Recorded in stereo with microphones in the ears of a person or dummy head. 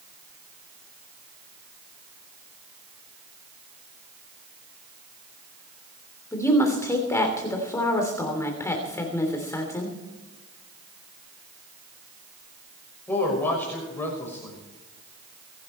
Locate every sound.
6.3 s a woman speaking: 20° left (ahead or behind), 3 m
13.1 s a man speaking: 15° left (ahead or behind), 6 m